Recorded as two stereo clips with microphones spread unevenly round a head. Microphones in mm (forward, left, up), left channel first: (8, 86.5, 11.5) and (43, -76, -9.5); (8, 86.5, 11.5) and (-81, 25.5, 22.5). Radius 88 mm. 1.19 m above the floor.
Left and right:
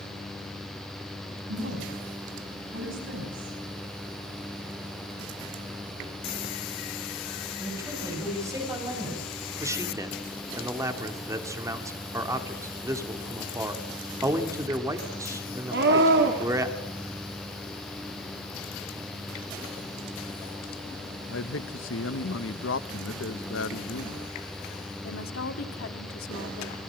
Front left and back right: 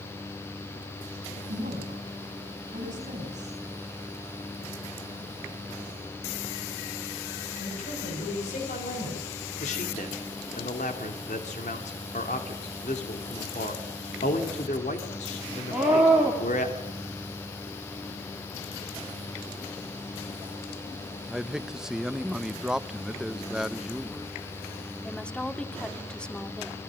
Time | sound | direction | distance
1.5 | a woman speaking | 100° right | 10 m
7.6 | a man speaking | 5° right | 8.5 m
9.6 | a man speaking | 5° right | 2.5 m
15.7 | a scream | 60° right | 3.5 m
21.3 | a man speaking | 130° left | 1.2 m
25.0 | a woman speaking | 115° left | 2.5 m